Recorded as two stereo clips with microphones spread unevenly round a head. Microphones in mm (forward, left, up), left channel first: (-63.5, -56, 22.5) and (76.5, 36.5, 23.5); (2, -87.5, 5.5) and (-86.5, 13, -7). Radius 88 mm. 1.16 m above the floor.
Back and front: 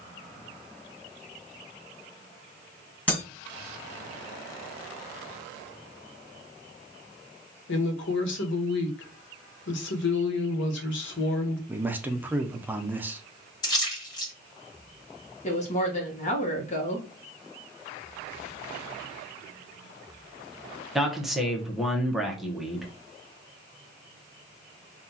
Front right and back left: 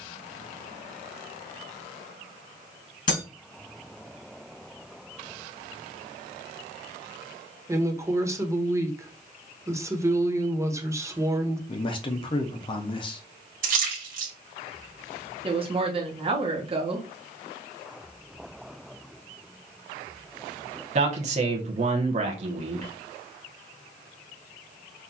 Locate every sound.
3.1 s breaking glass: 65° right, 3 m
7.7 s a woman speaking: 160° right, 1.2 m
11.7 s a man speaking: 35° right, 0.6 m
13.6 s a splash: 145° left, 1.3 m
15.4 s a woman speaking: 170° left, 1.1 m
20.9 s a man speaking: 120° left, 1.0 m